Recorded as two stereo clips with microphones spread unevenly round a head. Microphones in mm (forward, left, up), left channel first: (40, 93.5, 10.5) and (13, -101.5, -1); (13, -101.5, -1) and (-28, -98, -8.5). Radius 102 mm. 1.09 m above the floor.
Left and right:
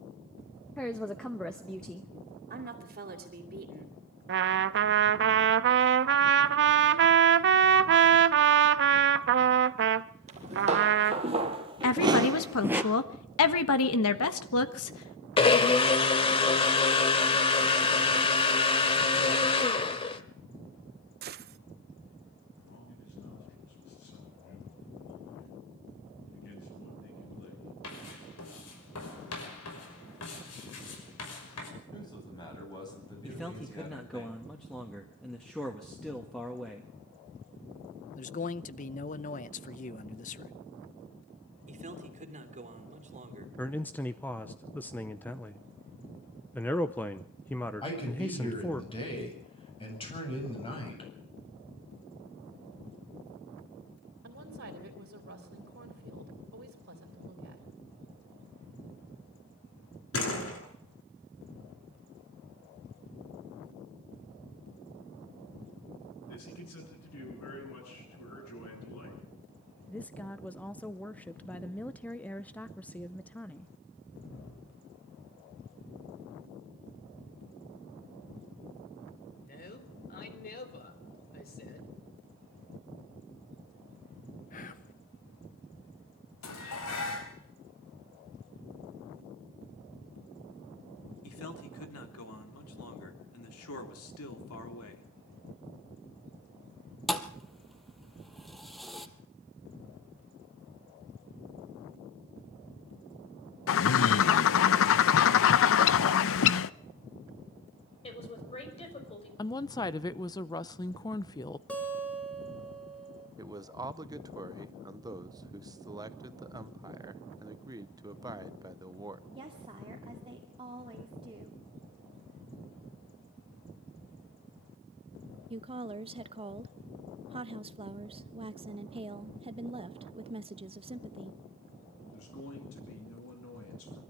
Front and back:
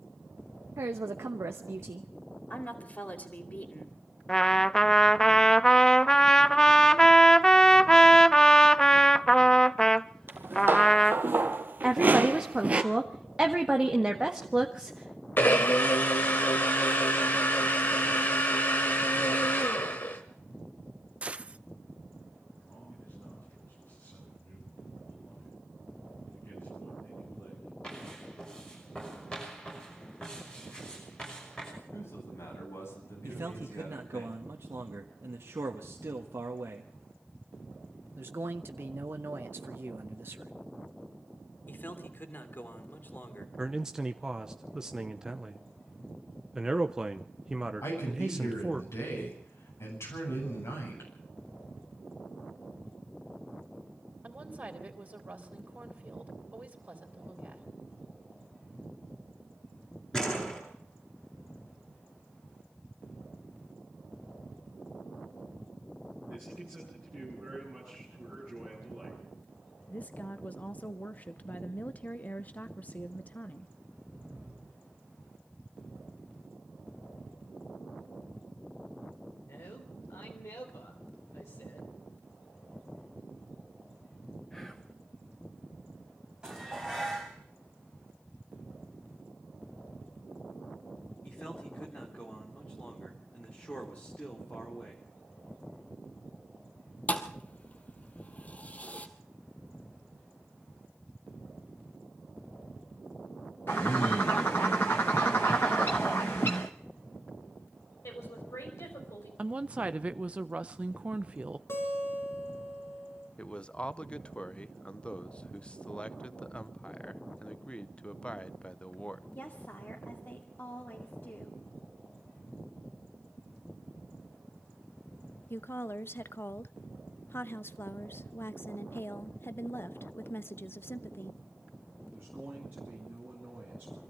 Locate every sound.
0.8 s a woman speaking: 170° left, 0.8 m
2.5 s a woman speaking: 50° right, 3 m
4.3 s a trumpet: 75° right, 0.6 m
10.3 s footsteps: 155° right, 2.5 m; by 12.8 s 175° right, 1.1 m
11.8 s a woman speaking: 95° left, 1.4 m
15.4 s a blender: 25° left, 1.3 m
21.2 s a gunshot: 130° right, 0.6 m
22.6 s a man speaking: 50° left, 8.5 m
27.8 s writing: 80° left, 6 m
31.9 s a man speaking: 15° left, 9 m
33.2 s a man speaking: 170° left, 1.5 m
38.2 s a man speaking: 135° left, 0.6 m
41.7 s a man speaking: 45° right, 3 m
43.6 s a man speaking: 160° left, 0.7 m
47.8 s a man speaking: 20° left, 8.5 m
54.2 s a woman speaking: 135° right, 3 m
60.1 s a door slam: 80° left, 10 m
66.3 s a man speaking: 90° left, 9 m
69.9 s a woman speaking: straight ahead, 0.6 m
74.0 s a whoosh: 120° left, 4.5 m
79.4 s a man speaking: 40° left, 3.5 m
84.5 s whispering: 85° left, 0.8 m
86.4 s dishes clattering: 90° left, 4.5 m
91.2 s a man speaking: 75° left, 3 m
97.1 s a thud: 5° right, 1.4 m
103.7 s a bird: 70° left, 0.7 m
108.0 s a woman speaking: 20° left, 6 m
109.4 s a woman speaking: 150° left, 0.6 m
111.7 s a guitar: straight ahead, 3.5 m
113.4 s a man speaking: 55° right, 0.8 m
119.3 s a woman speaking: 35° right, 2.5 m
125.5 s a woman speaking: 35° right, 0.9 m
132.1 s a man speaking: 105° left, 2.5 m